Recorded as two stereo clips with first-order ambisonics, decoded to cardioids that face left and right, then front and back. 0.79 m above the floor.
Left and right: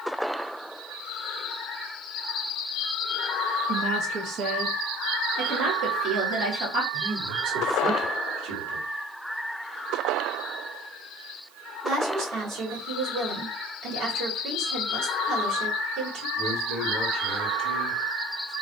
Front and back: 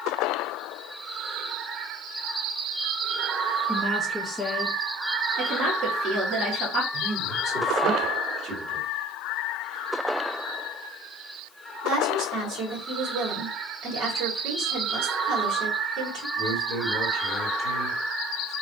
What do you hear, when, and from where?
3.7 s a woman speaking: 85° right, 0.6 m
5.4 s a woman speaking: 120° right, 1.4 m
6.9 s a man speaking: 110° right, 1.9 m
11.8 s a woman speaking: 125° right, 1.9 m
16.4 s a man speaking: 100° right, 2.5 m